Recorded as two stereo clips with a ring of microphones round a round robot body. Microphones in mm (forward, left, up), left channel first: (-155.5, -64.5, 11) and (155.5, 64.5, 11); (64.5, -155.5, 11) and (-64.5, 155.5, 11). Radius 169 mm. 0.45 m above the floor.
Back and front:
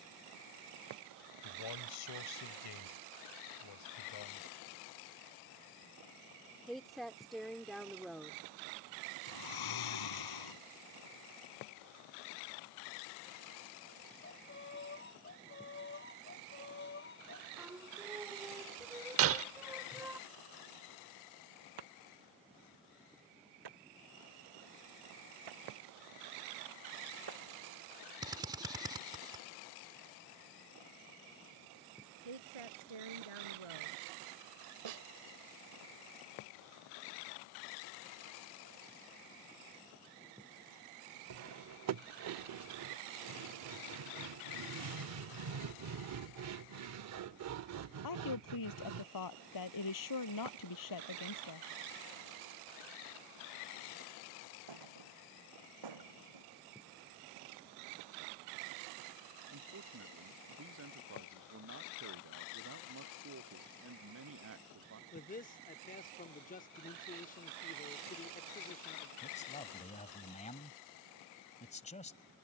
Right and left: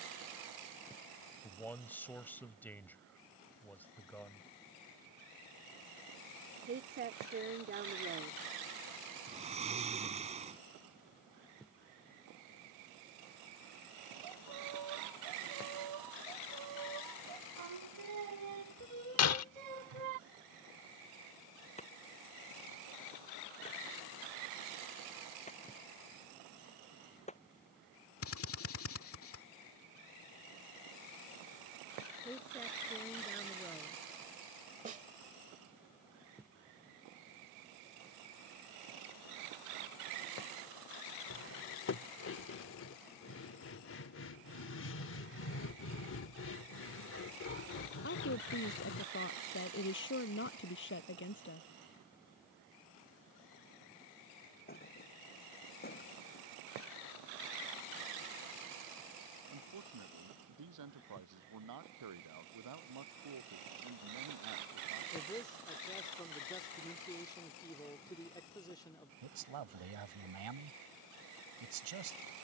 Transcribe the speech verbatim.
The one source of gain was forgone. Kate sat staring down the road. Kate sat staring down the road. I feel pleased at the thought that it is sure not to be shut against us. Unfortunately, these enterprises were not carried out without much cruelty and many acts of violence. For this, I pass from the just denunciation of evil to the exposition of... It's lovely of you, ma'am. It's just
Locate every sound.
1.4 s a man speaking: 150° right
6.7 s a woman speaking: 115° left
9.3 s snoring: 175° right
14.2 s a violin: 145° left
17.6 s singing: 105° left
19.2 s breaking glass: 25° right
21.8 s hammering: 5° left
28.2 s a drill: 50° right
32.2 s a woman speaking: 15° left
34.9 s a snare drum: 45° left
41.3 s cutlery clinking: 15° right
48.0 s a woman speaking: 125° right
54.7 s a thud: 5° right
59.5 s a man speaking: 75° left
65.1 s a man speaking: 130° right
69.2 s a man speaking: 135° left